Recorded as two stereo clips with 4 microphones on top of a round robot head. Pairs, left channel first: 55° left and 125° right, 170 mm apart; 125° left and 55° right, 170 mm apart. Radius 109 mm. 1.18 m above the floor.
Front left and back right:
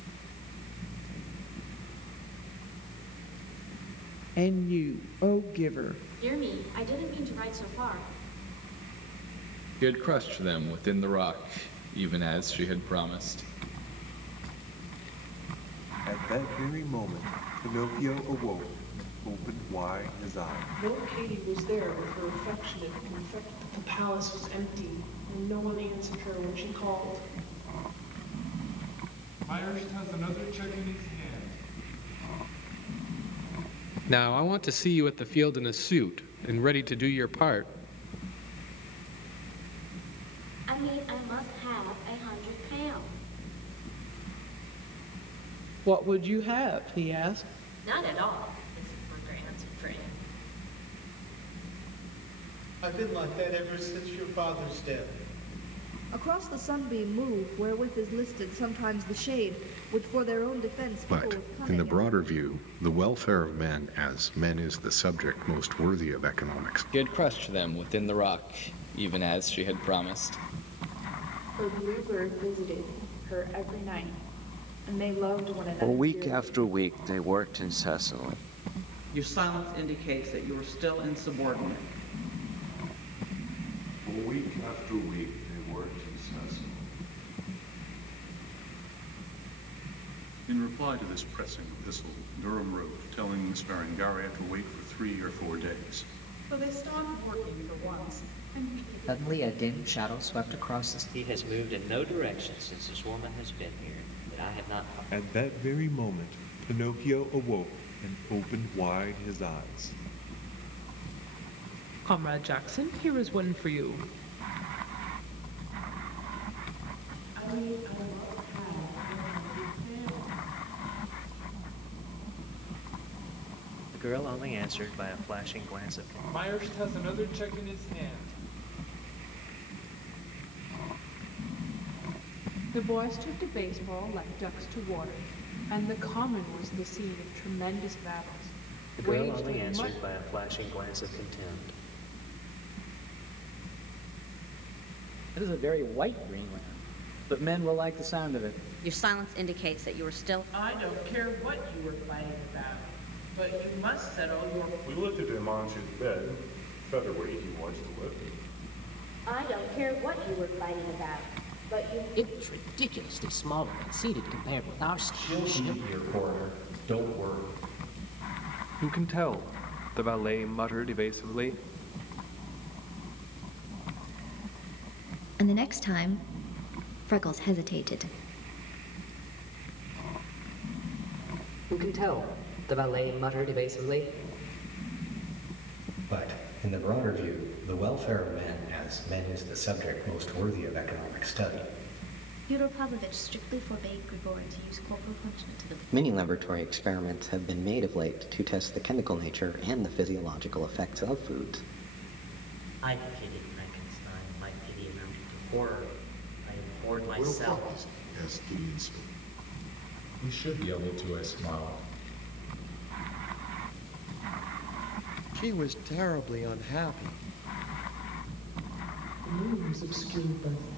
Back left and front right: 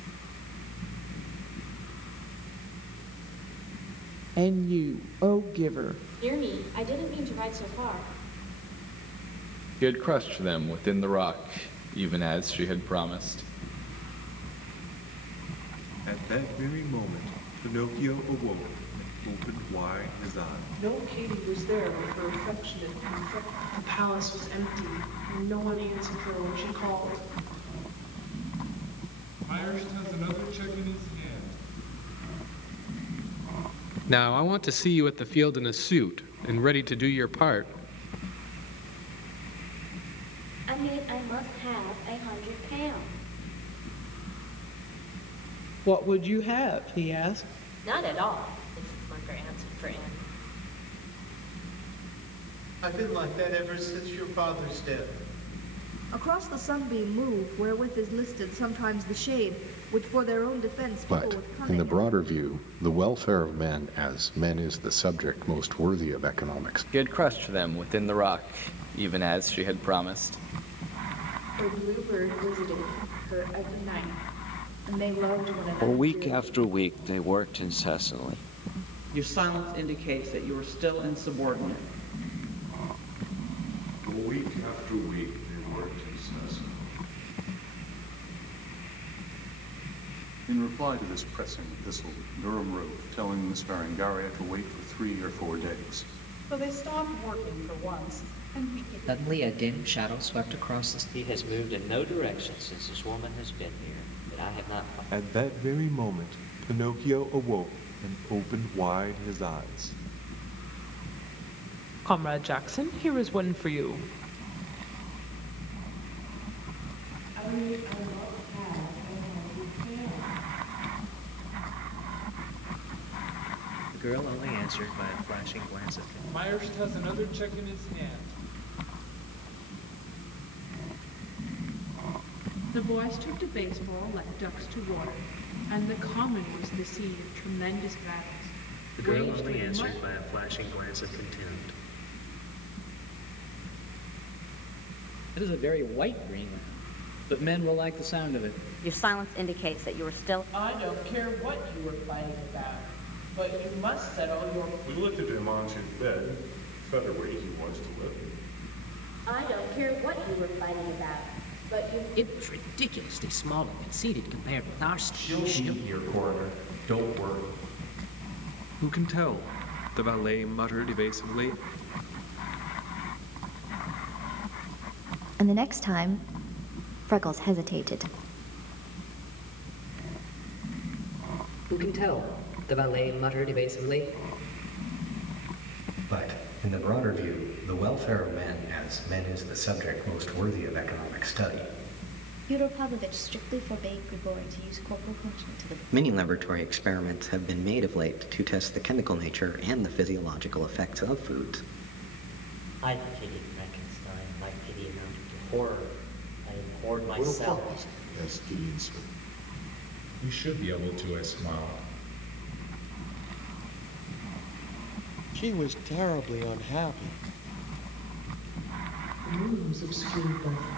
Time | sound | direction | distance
4.4 | a woman speaking | 10° left | 0.8 m
6.2 | a woman speaking | 115° right | 4.5 m
9.8 | a man speaking | 140° right | 1.1 m
16.1 | a man speaking | 130° left | 2.5 m
20.8 | a woman speaking | 75° right | 6 m
23.6 | a woman speaking | 70° right | 6.5 m
29.4 | a man speaking | 30° right | 10 m
34.1 | a man speaking | 95° left | 0.6 m
40.7 | a woman speaking | 105° right | 5 m
45.9 | a woman speaking | straight behind | 1.3 m
47.9 | a woman speaking | 140° right | 5.5 m
52.8 | a man speaking | 70° right | 6.5 m
56.1 | a woman speaking | 75° right | 1.2 m
61.1 | a man speaking | 125° right | 0.8 m
66.9 | a man speaking | 20° left | 0.9 m
71.6 | a woman speaking | 40° right | 5 m
75.8 | a man speaking | 175° left | 0.6 m
79.1 | a woman speaking | 95° right | 2.5 m
84.1 | a man speaking | 50° right | 8 m
90.5 | a man speaking | 125° right | 3 m
96.5 | a woman speaking | 145° right | 8.5 m
99.1 | a man speaking | 15° right | 2 m
101.1 | a man speaking | 175° right | 4 m
105.1 | a man speaking | 10° left | 1.1 m
112.0 | a woman speaking | 145° right | 1.1 m
117.3 | a woman speaking | 105° right | 8 m
123.9 | a man speaking | 150° left | 2.0 m
126.3 | a man speaking | 35° right | 5 m
132.7 | a woman speaking | 130° left | 2.5 m
139.0 | a man speaking | 125° left | 4 m
145.4 | a man speaking | 165° left | 1.5 m
148.8 | a woman speaking | 155° right | 1.0 m
150.5 | a woman speaking | 115° right | 7 m
154.8 | a man speaking | 45° right | 6.5 m
159.3 | a woman speaking | 40° right | 4 m
162.2 | a man speaking | 120° left | 1.9 m
165.1 | a man speaking | 65° right | 5 m
168.8 | a man speaking | 140° left | 1.0 m
175.4 | a woman speaking | 20° left | 1.0 m
181.7 | a man speaking | 170° left | 4.5 m
186.1 | a man speaking | 70° right | 7 m
192.5 | a woman speaking | 105° right | 1.9 m
195.9 | a man speaking | 55° right | 1.4 m
202.8 | a man speaking | 115° right | 6 m
207.2 | a man speaking | 115° right | 4 m
210.2 | a man speaking | 15° right | 5.5 m
215.3 | a man speaking | 80° left | 1.0 m
219.2 | a woman speaking | 75° right | 6.5 m